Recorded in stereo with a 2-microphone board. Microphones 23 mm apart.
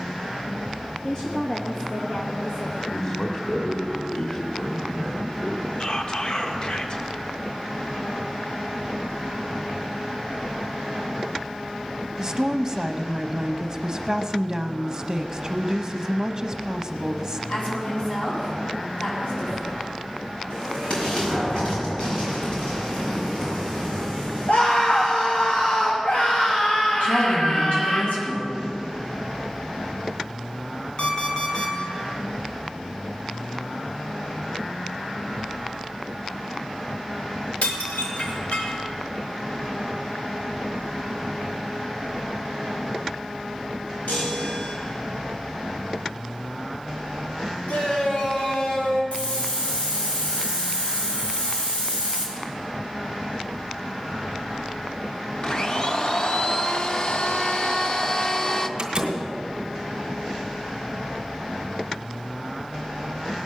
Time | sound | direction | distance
1.0 | a woman speaking | 40° left (ahead or behind) | 1.3 m
2.9 | a man speaking | 35° left (ahead or behind) | 1.7 m
5.8 | whispering | 40° left (ahead or behind) | 1.2 m
12.2 | a woman speaking | 15° right (ahead or behind) | 0.7 m
17.5 | a woman speaking | 65° left (ahead or behind) | 7 m
20.5 | an explosion | 45° left (ahead or behind) | 6 m
24.5 | a scream | 70° left (ahead or behind) | 2 m
27.0 | a woman speaking | 80° left | 7 m
31.0 | an alarm clock | 40° left (ahead or behind) | 3.5 m
37.6 | dishes clattering | 80° left | 2.5 m
44.1 | a chime | 80° left | 5 m
47.7 | a shout | 65° left (ahead or behind) | 4.5 m
49.1 | a hiss | 75° left (ahead or behind) | 3.5 m
55.4 | a blender | 35° left (ahead or behind) | 0.9 m
58.8 | a door slam | 30° right (ahead or behind) | 2.5 m